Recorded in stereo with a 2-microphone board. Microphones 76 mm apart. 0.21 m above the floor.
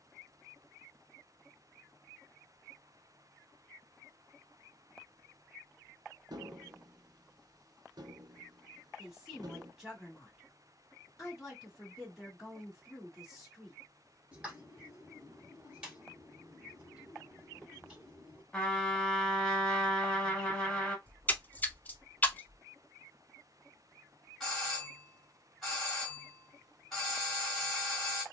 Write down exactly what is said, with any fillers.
They seem like Juggernaut. I'd like to forbid their going through this street.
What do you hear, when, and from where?
6.3 s tapping: 60° right (ahead or behind), 0.6 m
9.0 s a woman speaking: 5° right (ahead or behind), 1.6 m
14.3 s a pop: 15° right (ahead or behind), 1.2 m
18.5 s a trumpet: 15° left (ahead or behind), 1.0 m
21.1 s a splash: 25° left (ahead or behind), 0.5 m
24.4 s a doorbell: 5° left (ahead or behind), 1.5 m